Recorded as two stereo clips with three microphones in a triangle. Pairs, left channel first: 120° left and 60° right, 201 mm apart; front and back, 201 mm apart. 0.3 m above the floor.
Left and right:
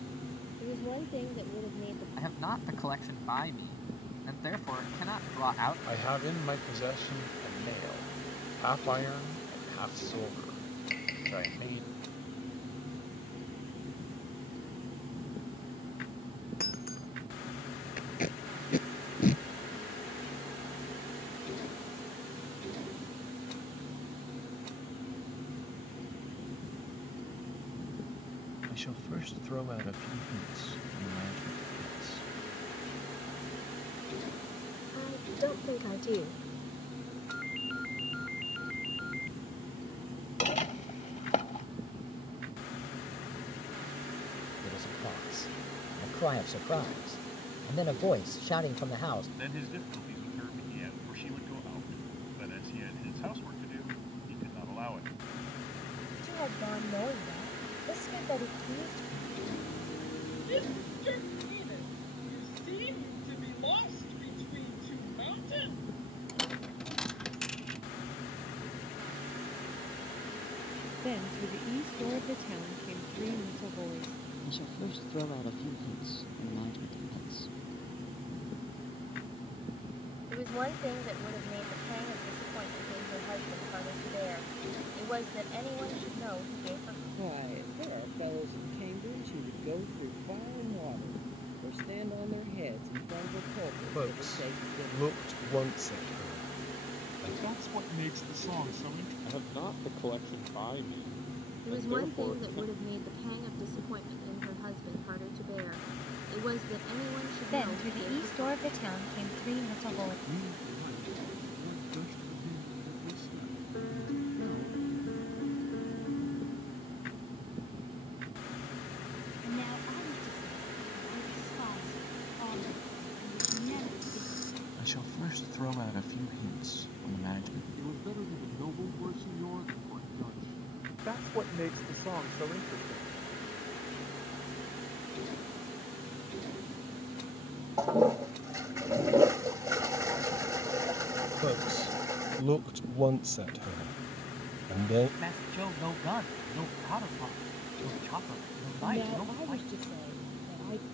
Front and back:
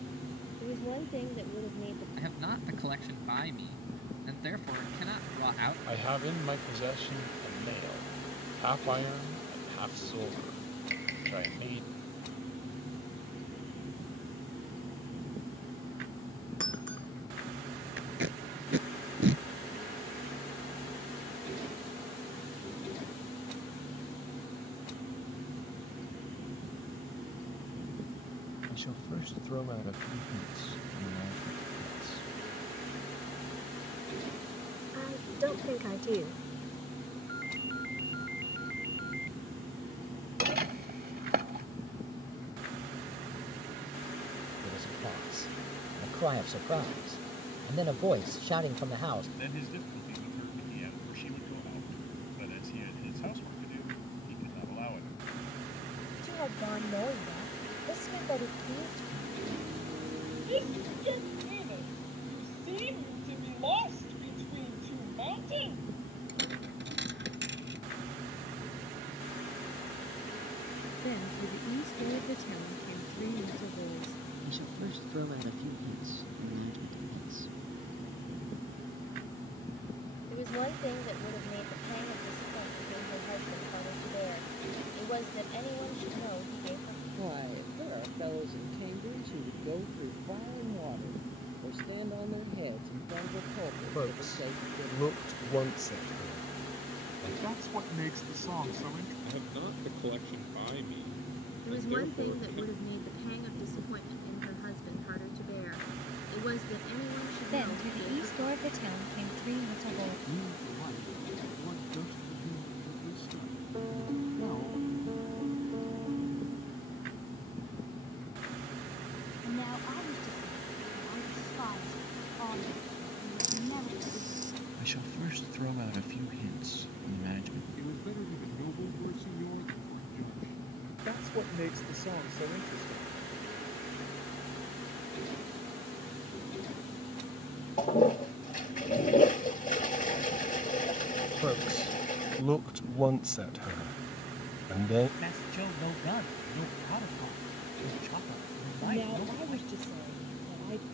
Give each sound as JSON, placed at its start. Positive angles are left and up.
{"t": 0.6, "sound": "a woman speaking", "azimuth_deg": 60}
{"t": 2.2, "sound": "a man speaking", "azimuth_deg": -170}
{"t": 5.9, "sound": "a man speaking", "azimuth_deg": 170}
{"t": 10.9, "sound": "tapping", "azimuth_deg": 160}
{"t": 16.6, "sound": "breaking glass", "azimuth_deg": 160}
{"t": 18.0, "sound": "tape being pulled", "azimuth_deg": 165}
{"t": 28.7, "sound": "a man speaking", "azimuth_deg": 30}
{"t": 34.9, "sound": "a woman speaking", "azimuth_deg": 120}
{"t": 37.3, "sound": "a ringtone", "azimuth_deg": -150}
{"t": 40.4, "sound": "dishes clattering", "azimuth_deg": 165}
{"t": 44.6, "sound": "a man speaking", "azimuth_deg": 155}
{"t": 49.4, "sound": "a man speaking", "azimuth_deg": 20}
{"t": 56.2, "sound": "a woman speaking", "azimuth_deg": 60}
{"t": 59.1, "sound": "a piano", "azimuth_deg": 130}
{"t": 60.5, "sound": "a shout", "azimuth_deg": 120}
{"t": 66.3, "sound": "a dropped coin", "azimuth_deg": -155}
{"t": 71.0, "sound": "a woman speaking", "azimuth_deg": 25}
{"t": 74.4, "sound": "a man speaking", "azimuth_deg": -175}
{"t": 80.3, "sound": "a woman speaking", "azimuth_deg": 20}
{"t": 87.2, "sound": "a woman speaking", "azimuth_deg": -115}
{"t": 94.0, "sound": "a man speaking", "azimuth_deg": 25}
{"t": 97.4, "sound": "a man speaking", "azimuth_deg": -105}
{"t": 99.2, "sound": "a man speaking", "azimuth_deg": -170}
{"t": 101.7, "sound": "a woman speaking", "azimuth_deg": 5}
{"t": 107.5, "sound": "a woman speaking", "azimuth_deg": -160}
{"t": 110.3, "sound": "a man speaking", "azimuth_deg": -55}
{"t": 113.7, "sound": "a piano", "azimuth_deg": 115}
{"t": 119.4, "sound": "a woman speaking", "azimuth_deg": 70}
{"t": 123.4, "sound": "a hiss", "azimuth_deg": 130}
{"t": 124.8, "sound": "a man speaking", "azimuth_deg": -175}
{"t": 127.8, "sound": "a man speaking", "azimuth_deg": 5}
{"t": 131.1, "sound": "a man speaking", "azimuth_deg": -140}
{"t": 137.8, "sound": "a toilet flushing", "azimuth_deg": 5}
{"t": 141.4, "sound": "a man speaking", "azimuth_deg": -100}
{"t": 145.2, "sound": "a man speaking", "azimuth_deg": 20}
{"t": 148.8, "sound": "a woman speaking", "azimuth_deg": -125}